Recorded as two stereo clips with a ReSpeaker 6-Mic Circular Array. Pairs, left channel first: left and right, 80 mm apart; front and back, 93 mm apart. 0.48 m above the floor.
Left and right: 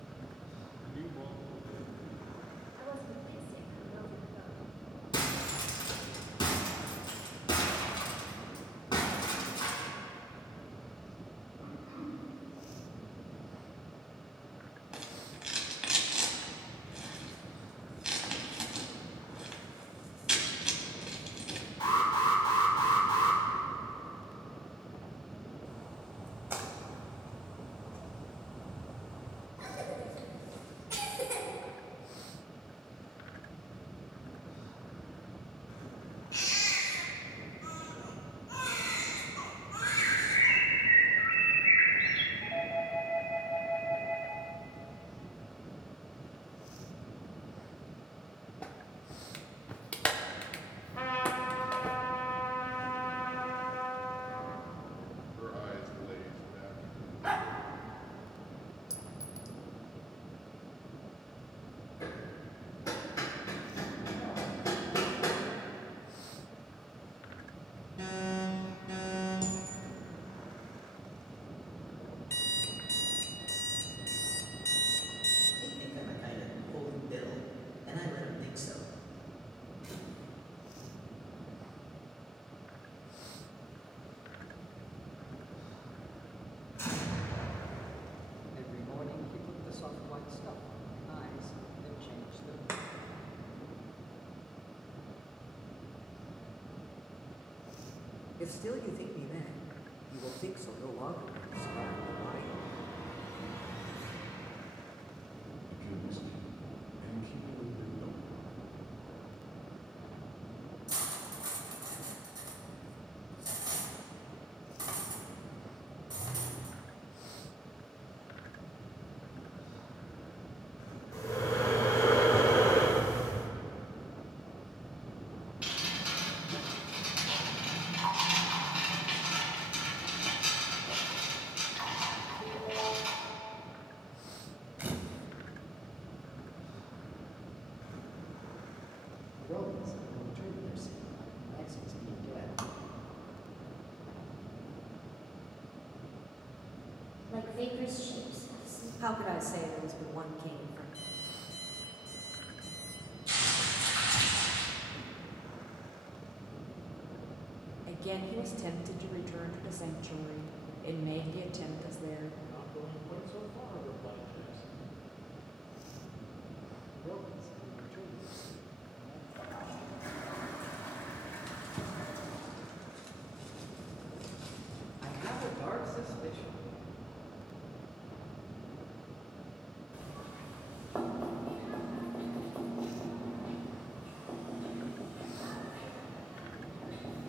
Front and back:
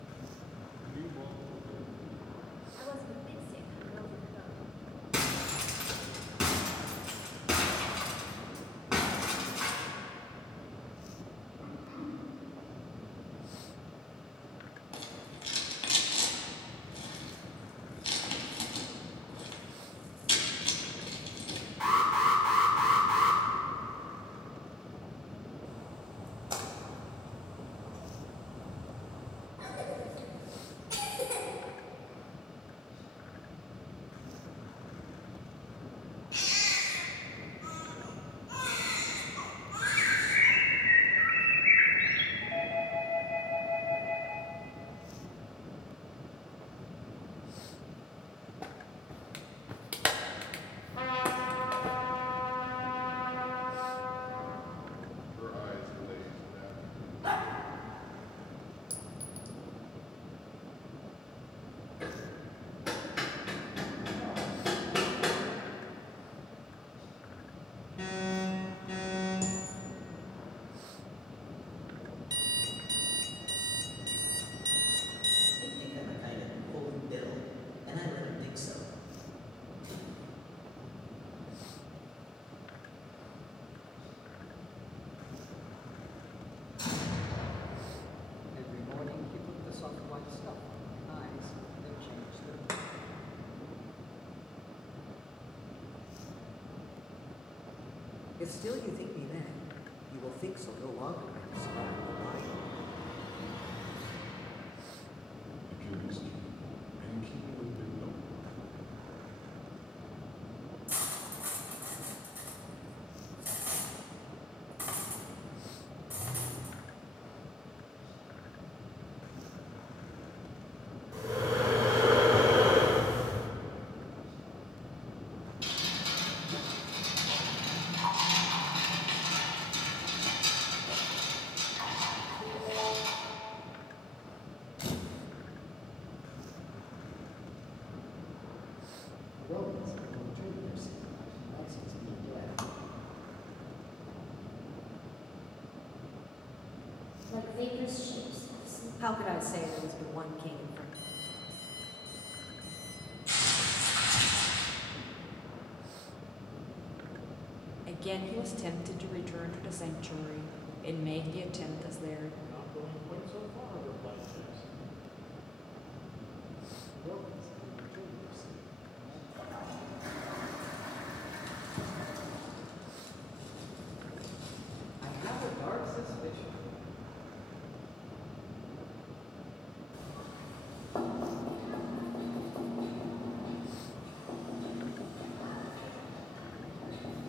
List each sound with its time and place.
0.8 s a man speaking: 135° left, 0.7 m; by 2.7 s 120° right, 2.5 m
2.8 s a woman speaking: 80° right, 1.5 m
5.1 s breaking glass: 95° left, 2 m
11.6 s throat clearing: 75° right, 2.5 m
14.9 s a rattle: 10° right, 1.2 m
21.8 s an alarm: 95° left, 2.5 m
25.6 s a splash: 150° right, 1.0 m
29.6 s a cough: 135° right, 3 m
36.3 s a baby crying: 45° left, 1.6 m
39.8 s a bird: 65° left, 0.7 m
42.4 s a doorbell: 15° left, 3 m
48.6 s a clap: 135° left, 0.7 m
51.0 s a trumpet: 30° left, 1.0 m
55.4 s a man speaking: 15° right, 0.8 m
57.2 s a dog barking: 165° right, 1.0 m
58.9 s a clink: 115° left, 0.5 m
62.0 s hammering: 95° left, 0.9 m
68.0 s an alarm: 75° right, 3 m
69.4 s a dropped coin: 55° left, 1.3 m
72.3 s an alarm clock: 140° left, 0.6 m
75.6 s a man speaking: 140° right, 2.5 m
79.8 s a camera shutter: straight behind, 1.8 m
86.8 s an explosion: 30° left, 1.0 m
88.5 s a man speaking: 40° left, 0.9 m
92.7 s chopping: 135° right, 1.2 m
98.4 s a man speaking: 50° left, 1.0 m
101.5 s a chime: 35° left, 1.6 m
105.7 s a man speaking: 80° right, 1.6 m
110.9 s cutlery clinking: 115° right, 1.2 m
116.0 s a whoosh: 160° right, 0.5 m
121.1 s breathing: 130° left, 1.0 m
125.6 s dripping: 165° right, 1.6 m
132.4 s a ringtone: 60° left, 2.0 m
134.8 s a camera shutter: 25° right, 0.6 m
139.4 s a man speaking: 5° left, 2 m
142.6 s tapping: 50° right, 0.6 m
147.3 s a woman speaking: 10° left, 1.8 m
149.0 s a woman speaking: 65° right, 1.1 m
150.9 s an alarm clock: 135° right, 3.5 m
153.3 s crumpling: 60° right, 3 m
157.9 s a woman speaking: 90° right, 0.9 m
162.4 s a man speaking: 115° left, 1.9 m
167.0 s a man speaking: straight behind, 1.1 m
169.3 s a toilet flushing: 145° left, 1.6 m
171.5 s a drawer: 5° left, 1.7 m
175.0 s a man speaking: 5° right, 0.9 m
179.9 s knocking: 25° right, 1.6 m